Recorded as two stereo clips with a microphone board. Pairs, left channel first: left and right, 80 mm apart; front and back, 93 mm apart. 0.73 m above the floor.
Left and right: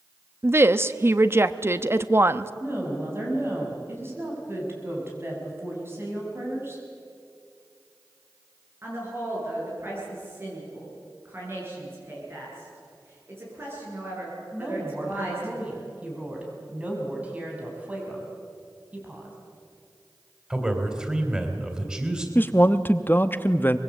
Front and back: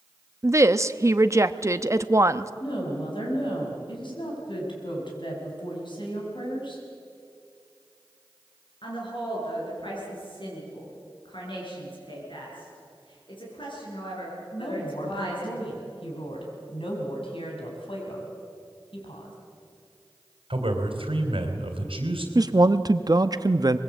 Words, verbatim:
This he rejected at once. "No, mother, no. It is not good to go to bed before you say your prayers." On the whole, though, the price is sinful. Carnations pay best. It's a question, however, "No whether it's more wise to..." Pampili, he roared. "No more Tierra del Fuego." He paused. However, three men of the Jews just wanted to dodge convention.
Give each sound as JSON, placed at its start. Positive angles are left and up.
{"t": 0.4, "sound": "a woman speaking", "azimuth_deg": -135, "distance_m": 0.7}
{"t": 2.6, "sound": "a woman speaking", "azimuth_deg": -30, "distance_m": 6.0}
{"t": 8.8, "sound": "a woman speaking", "azimuth_deg": -30, "distance_m": 9.5}
{"t": 14.5, "sound": "a woman speaking", "azimuth_deg": -15, "distance_m": 5.0}
{"t": 20.5, "sound": "a man speaking", "azimuth_deg": -170, "distance_m": 3.0}
{"t": 22.4, "sound": "a man speaking", "azimuth_deg": 150, "distance_m": 0.7}